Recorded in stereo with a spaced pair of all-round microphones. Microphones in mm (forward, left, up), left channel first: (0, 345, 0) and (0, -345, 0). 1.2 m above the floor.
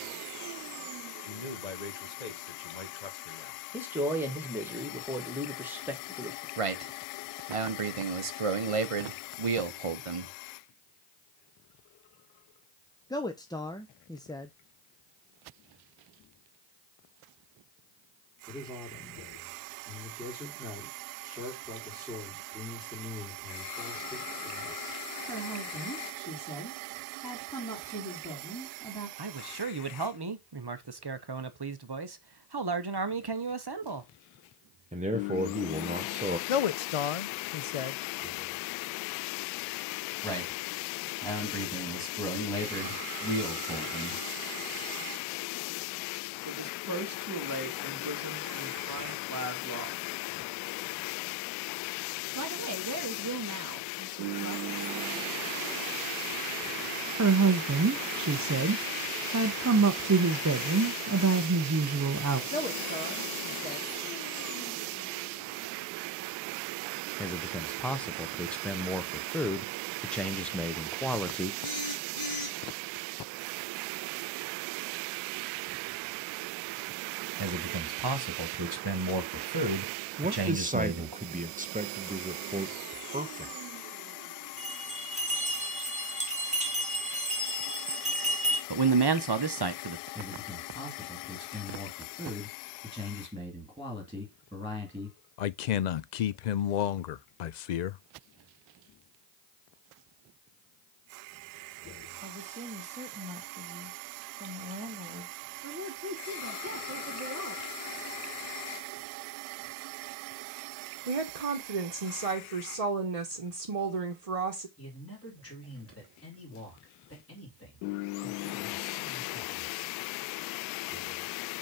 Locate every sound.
1.2 s a man speaking: 70° left (ahead or behind), 1.3 m
3.7 s a man speaking: 5° right (ahead or behind), 1.5 m
6.6 s a man speaking: 50° right (ahead or behind), 0.8 m
13.1 s a man speaking: 5° left (ahead or behind), 0.5 m
18.5 s a man speaking: centre (ahead or behind), 2.5 m
25.3 s a woman speaking: 5° left (ahead or behind), 3 m
29.2 s a man speaking: 35° right (ahead or behind), 0.7 m
34.9 s a man speaking: 10° right (ahead or behind), 0.7 m
36.5 s a man speaking: 55° left (ahead or behind), 0.5 m
40.2 s a man speaking: centre (ahead or behind), 2.5 m
46.5 s a woman speaking: 30° right (ahead or behind), 1.5 m
52.4 s a woman speaking: 25° right (ahead or behind), 1.1 m
57.2 s a woman speaking: 25° right (ahead or behind), 0.5 m
62.5 s a man speaking: 10° left (ahead or behind), 2 m
67.2 s a man speaking: centre (ahead or behind), 0.8 m
71.6 s a phone buzzing: 85° left, 1.7 m
77.4 s a man speaking: 35° right (ahead or behind), 1.2 m
80.2 s a man speaking: 15° right (ahead or behind), 0.5 m
84.6 s a bell: 10° right (ahead or behind), 1.7 m
88.7 s a man speaking: 35° right (ahead or behind), 0.7 m
90.2 s a man speaking: 5° right (ahead or behind), 2.5 m
95.4 s a man speaking: 80° left, 0.6 m
102.2 s a woman speaking: 10° right (ahead or behind), 1.9 m
105.6 s a woman speaking: 20° right (ahead or behind), 1.1 m
111.1 s a woman speaking: 55° right (ahead or behind), 0.9 m
114.8 s a man speaking: 20° left (ahead or behind), 3 m